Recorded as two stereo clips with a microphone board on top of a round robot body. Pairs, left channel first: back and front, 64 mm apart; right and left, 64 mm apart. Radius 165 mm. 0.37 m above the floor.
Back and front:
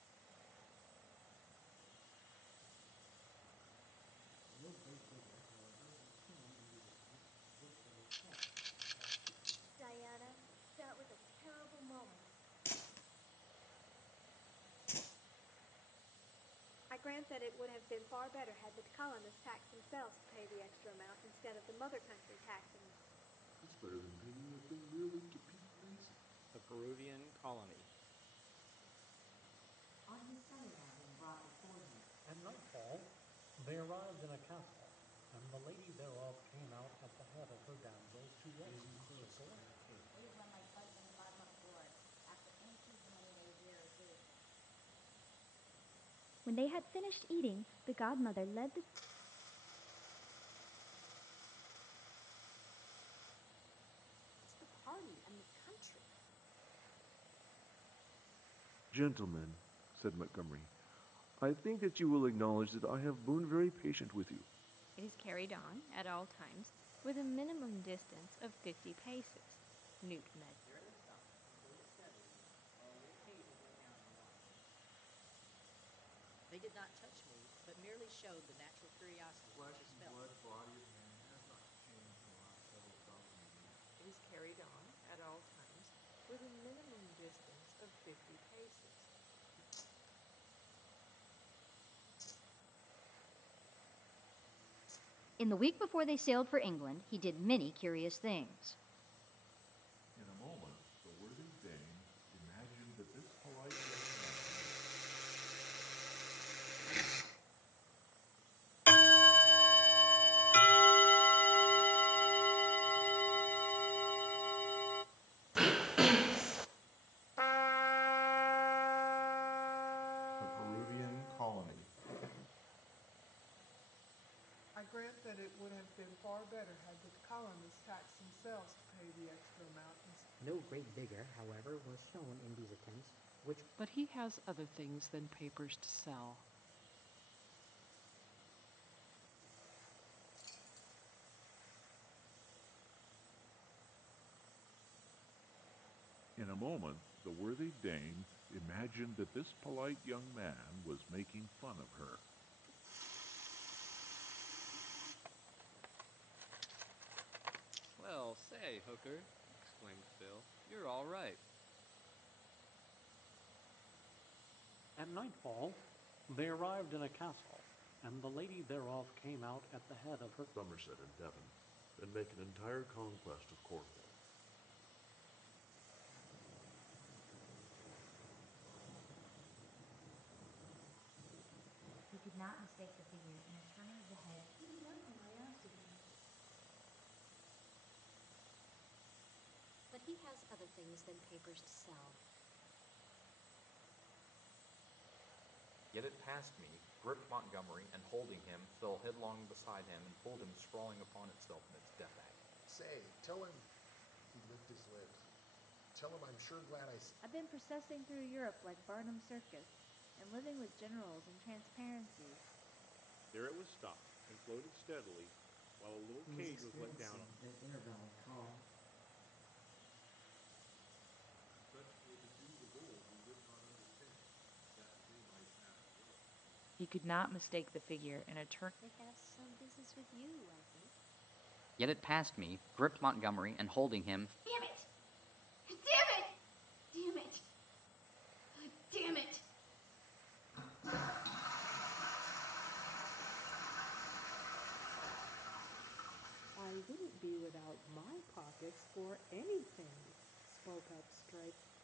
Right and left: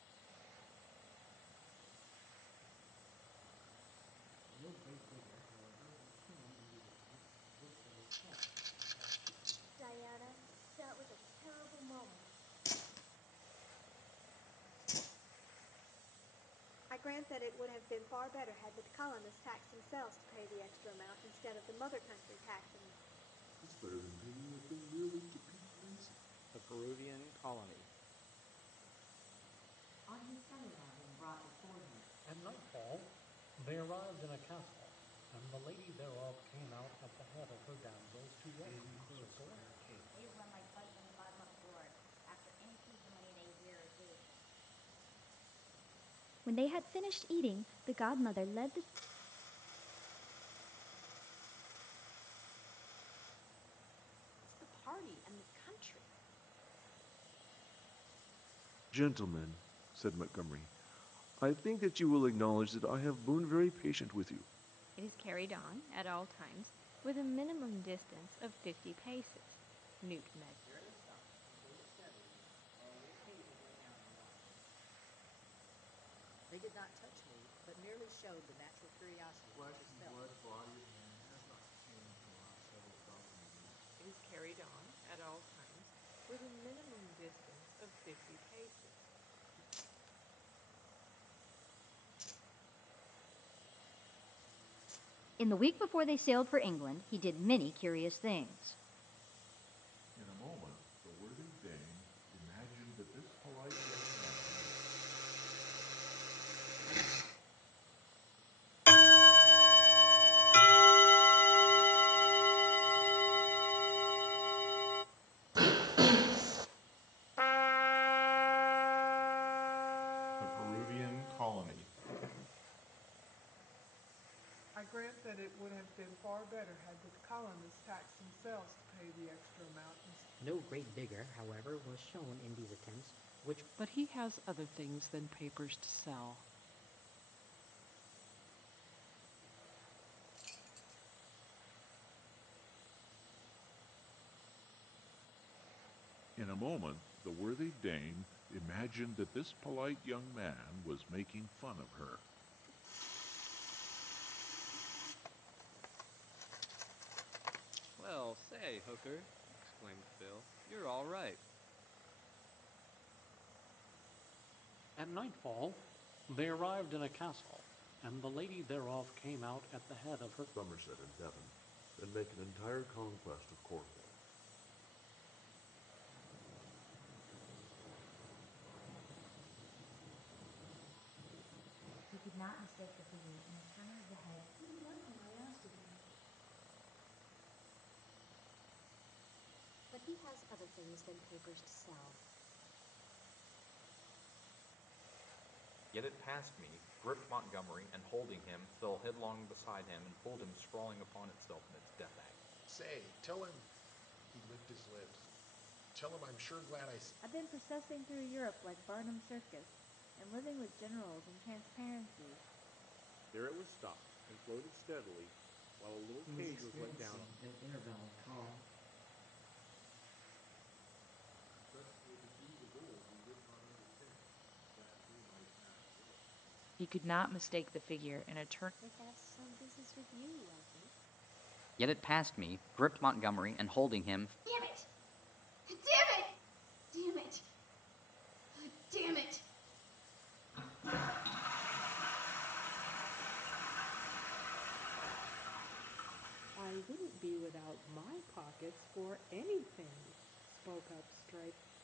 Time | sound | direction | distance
4.5 | a man speaking | 140° left | 5 m
8.1 | breathing | 95° left | 1.7 m
9.8 | a woman speaking | 70° left | 4 m
12.7 | crumpling | 125° right | 2 m
16.9 | a woman speaking | 125° right | 2.5 m
23.6 | a man speaking | 65° left | 5.5 m
26.5 | a man speaking | 60° right | 1.5 m
30.1 | a woman speaking | 155° right | 6.5 m
32.3 | a man speaking | 40° right | 3 m
38.6 | a man speaking | 150° right | 7.5 m
40.1 | a woman speaking | 150° right | 6 m
46.5 | a woman speaking | 160° left | 0.8 m
49.0 | a dropped coin | 140° right | 8 m
54.4 | a woman speaking | 160° right | 1.7 m
58.9 | a man speaking | straight ahead | 0.8 m
65.0 | a woman speaking | 130° left | 0.9 m
70.7 | a man speaking | 125° left | 6 m
76.5 | a man speaking | 95° right | 2 m
79.3 | a man speaking | 125° right | 5.5 m
84.0 | a woman speaking | 145° left | 1.9 m
89.7 | crumpling | 165° left | 1.5 m
95.4 | a woman speaking | 125° right | 0.8 m
100.2 | a man speaking | 130° left | 4 m
103.7 | a buzzer | 90° left | 4 m
108.9 | a bell | 130° right | 0.9 m
115.5 | throat clearing | 85° left | 0.9 m
117.4 | a trumpet | 140° right | 1.6 m
120.4 | a man speaking | 160° left | 4 m
122.0 | a drawer | 135° right | 0.5 m
124.8 | a woman speaking | 140° left | 3 m
130.4 | a man speaking | 20° left | 1.6 m
133.8 | a woman speaking | 50° left | 0.9 m
140.3 | keys jangling | 170° left | 4 m
146.4 | a man speaking | 5° left | 0.8 m
152.6 | a running tap | 45° right | 2.5 m
155.2 | cutlery clinking | 55° right | 0.7 m
156.6 | chewing | 85° right | 3 m
158.0 | a man speaking | 55° left | 0.9 m
165.0 | a man speaking | 155° right | 1.7 m
170.6 | a man speaking | 105° right | 2 m
176.1 | snoring | 175° right | 5.5 m
182.1 | a woman speaking | 90° right | 4.5 m
184.6 | a woman speaking | 60° right | 4 m
189.9 | a woman speaking | 85° right | 3 m
195.9 | a man speaking | 40° right | 2.5 m
202.7 | a man speaking | straight behind | 3 m
207.2 | a woman speaking | 85° right | 1.5 m
213.3 | a man speaking | 65° left | 1.5 m
216.3 | a man speaking | 145° left | 6.5 m
221.7 | a man speaking | 95° right | 7 m
226.8 | a woman speaking | 145° right | 0.8 m
228.8 | a woman speaking | 95° left | 1.8 m
231.8 | a man speaking | 45° right | 0.8 m
234.5 | a shout | 115° left | 6 m
240.5 | a toilet flushing | 145° right | 6 m
246.6 | a woman speaking | 145° left | 1.6 m